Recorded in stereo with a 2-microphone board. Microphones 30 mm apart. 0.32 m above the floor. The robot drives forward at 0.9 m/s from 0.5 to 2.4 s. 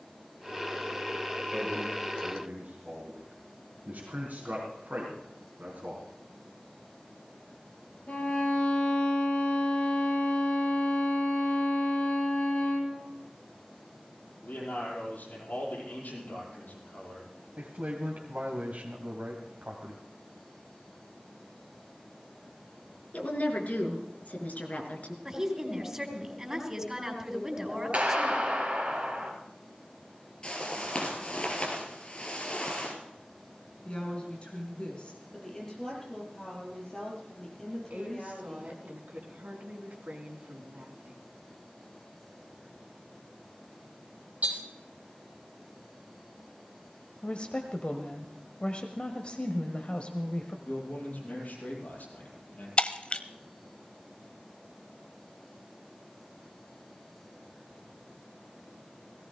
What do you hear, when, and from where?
1.5 s a man speaking: 40° right (ahead or behind), 5 m; by 6.0 s 50° right (ahead or behind), 4.5 m
8.1 s a violin: 45° left (ahead or behind), 6 m
14.4 s a man speaking: 65° left (ahead or behind), 9.5 m
17.6 s a man speaking: 55° right (ahead or behind), 1.9 m
23.1 s a woman speaking: 55° left (ahead or behind), 4 m
25.2 s a woman speaking: 20° right (ahead or behind), 4 m
27.9 s a clap: 45° right (ahead or behind), 4 m
30.4 s a whoosh: 30° left (ahead or behind), 4 m
33.9 s a woman speaking: 40° left (ahead or behind), 4 m
35.3 s a woman speaking: 15° left (ahead or behind), 7.5 m
37.9 s a woman speaking: 65° right (ahead or behind), 3.5 m
44.4 s tapping: 55° right (ahead or behind), 6 m
47.2 s a woman speaking: 40° left (ahead or behind), 1.4 m
50.6 s a man speaking: 60° left (ahead or behind), 8 m
52.8 s breaking glass: 40° left (ahead or behind), 0.8 m